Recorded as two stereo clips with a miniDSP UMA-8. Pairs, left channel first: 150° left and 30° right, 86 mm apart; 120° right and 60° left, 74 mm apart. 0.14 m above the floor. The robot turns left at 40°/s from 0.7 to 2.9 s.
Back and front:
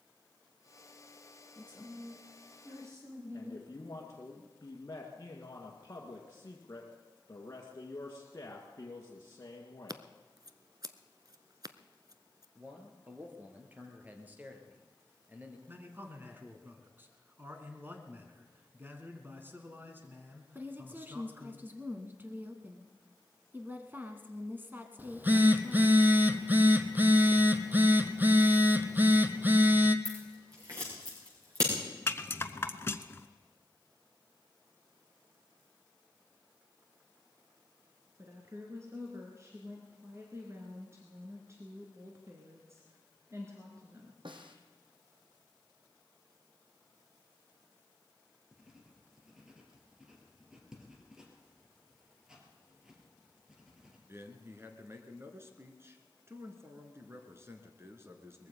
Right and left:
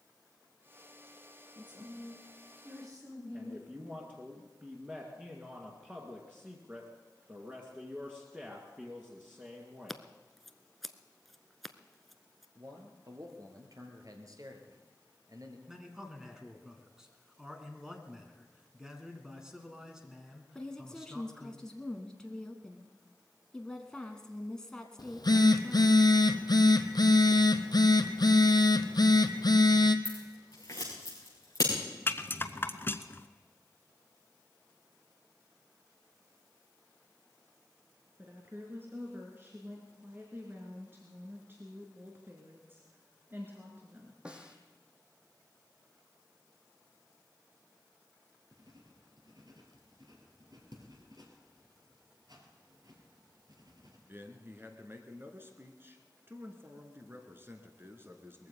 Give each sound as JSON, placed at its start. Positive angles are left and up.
{"t": 1.6, "sound": "a woman speaking", "azimuth_deg": 75, "distance_m": 6.5}
{"t": 3.3, "sound": "a man speaking", "azimuth_deg": 115, "distance_m": 1.9}
{"t": 9.9, "sound": "scissors", "azimuth_deg": -30, "distance_m": 0.6}
{"t": 12.6, "sound": "a man speaking", "azimuth_deg": 35, "distance_m": 2.5}
{"t": 15.7, "sound": "a man speaking", "azimuth_deg": -15, "distance_m": 1.8}
{"t": 20.6, "sound": "a woman speaking", "azimuth_deg": -50, "distance_m": 1.3}
{"t": 25.0, "sound": "a phone buzzing", "azimuth_deg": -100, "distance_m": 1.0}
{"t": 30.1, "sound": "scissors", "azimuth_deg": -75, "distance_m": 6.0}
{"t": 32.1, "sound": "a rattle", "azimuth_deg": -165, "distance_m": 0.7}
{"t": 38.2, "sound": "a woman speaking", "azimuth_deg": 10, "distance_m": 2.0}
{"t": 44.2, "sound": "a snare drum", "azimuth_deg": -15, "distance_m": 1.6}
{"t": 48.5, "sound": "writing", "azimuth_deg": 50, "distance_m": 3.5}
{"t": 54.1, "sound": "a man speaking", "azimuth_deg": 15, "distance_m": 1.9}